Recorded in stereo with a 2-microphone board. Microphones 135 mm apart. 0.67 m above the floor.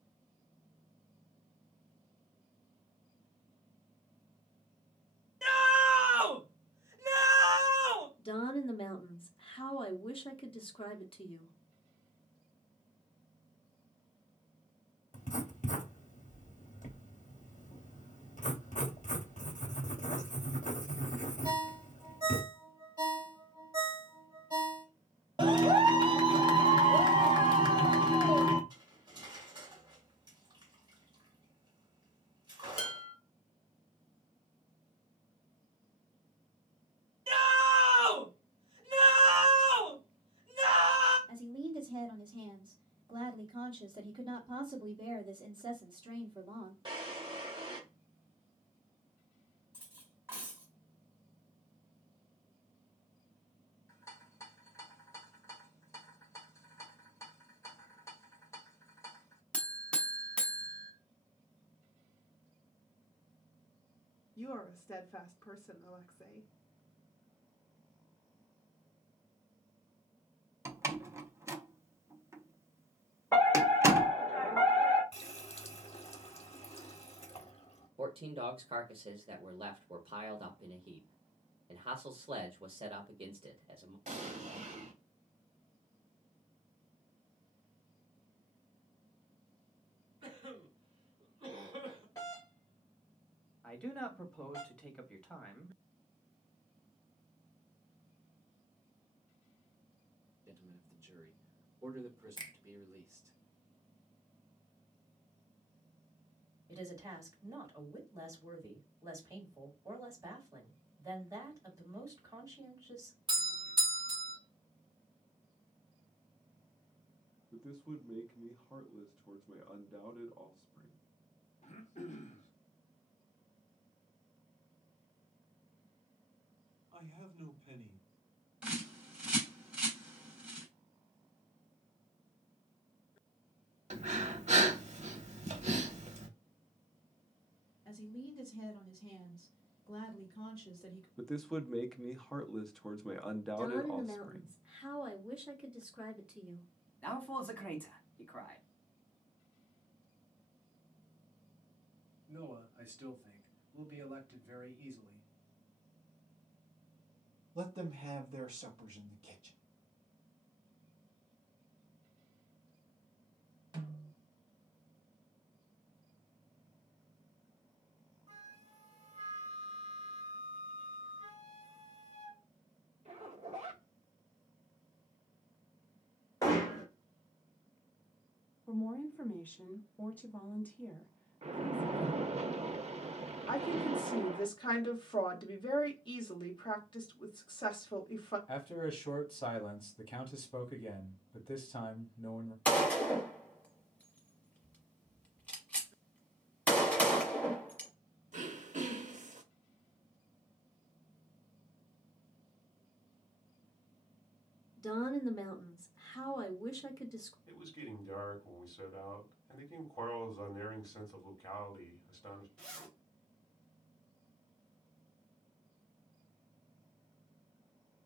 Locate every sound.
5.4 s a scream: 5° right (ahead or behind), 1.1 m; by 8.1 s 25° right (ahead or behind), 0.7 m
8.2 s a woman speaking: 45° left (ahead or behind), 0.7 m
15.1 s writing: 70° left (ahead or behind), 0.8 m
21.4 s a ringtone: 30° right (ahead or behind), 1.6 m
25.4 s a clap: 35° right (ahead or behind), 0.6 m
28.7 s cutlery clinking: 35° right (ahead or behind), 1.7 m
32.8 s dishes clattering: 55° left (ahead or behind), 0.7 m
37.3 s a scream: 40° right (ahead or behind), 1.6 m
41.3 s a woman speaking: 35° right (ahead or behind), 1.6 m
46.9 s a drawer: 35° right (ahead or behind), 1.5 m
49.7 s cutlery clinking: 20° right (ahead or behind), 1.5 m
53.9 s a rattle: 20° left (ahead or behind), 0.8 m
59.5 s a buzzer: 10° left (ahead or behind), 0.6 m
64.4 s a woman speaking: 20° left (ahead or behind), 0.5 m
70.7 s a door slam: 20° right (ahead or behind), 0.5 m
73.3 s a fire alarm: 10° left (ahead or behind), 1.9 m
75.1 s a running tap: 50° left (ahead or behind), 0.9 m
78.0 s a man speaking: 45° right (ahead or behind), 0.7 m
84.1 s an explosion: 65° right (ahead or behind), 1.1 m
90.2 s a cough: 30° right (ahead or behind), 1.9 m
92.2 s a doorbell: 25° left (ahead or behind), 1.5 m
93.6 s a man speaking: 10° left (ahead or behind), 0.9 m
100.5 s a man speaking: 20° right (ahead or behind), 0.9 m
102.4 s a finger snap: 35° left (ahead or behind), 0.7 m
106.7 s a woman speaking: 25° right (ahead or behind), 1.8 m
113.3 s a doorbell: 40° right (ahead or behind), 1.3 m
117.5 s a man speaking: 5° right (ahead or behind), 0.7 m
121.6 s throat clearing: 60° left (ahead or behind), 0.6 m
126.9 s a man speaking: 50° right (ahead or behind), 1.2 m
128.6 s a bird: 10° right (ahead or behind), 1.3 m
133.9 s breathing: 55° right (ahead or behind), 0.6 m
137.8 s a woman speaking: 30° left (ahead or behind), 1.8 m
141.2 s a man speaking: centre (ahead or behind), 0.5 m
143.5 s a woman speaking: 10° right (ahead or behind), 1.6 m
147.0 s a man speaking: 10° left (ahead or behind), 1.0 m
152.3 s a man speaking: 15° right (ahead or behind), 1.6 m
157.6 s a man speaking: 45° right (ahead or behind), 0.9 m
163.7 s a snare drum: 35° right (ahead or behind), 1.5 m
168.3 s a flute: 55° right (ahead or behind), 0.9 m
173.1 s a zipper: 55° right (ahead or behind), 1.0 m
176.4 s hammering: 25° left (ahead or behind), 1.4 m
178.7 s a woman speaking: 10° left (ahead or behind), 0.6 m
181.4 s a splash: 50° right (ahead or behind), 0.5 m
183.5 s a woman speaking: 35° left (ahead or behind), 0.9 m
188.5 s a man speaking: 35° left (ahead or behind), 1.0 m
192.7 s a gunshot: 10° left (ahead or behind), 0.9 m
198.3 s throat clearing: 65° right (ahead or behind), 0.6 m
204.8 s a woman speaking: 25° left (ahead or behind), 0.7 m
207.5 s a man speaking: 30° left (ahead or behind), 1.5 m
212.6 s a zipper: 5° left (ahead or behind), 1.6 m